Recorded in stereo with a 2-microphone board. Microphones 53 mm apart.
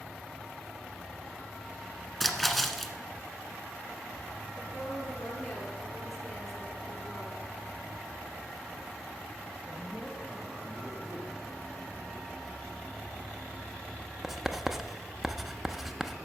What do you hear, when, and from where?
2.2 s a splash: 5° left (ahead or behind), 1.3 m
4.5 s a woman speaking: 60° left (ahead or behind), 2.5 m
9.7 s a man speaking: 5° left (ahead or behind), 3 m
14.2 s writing: 5° right (ahead or behind), 0.6 m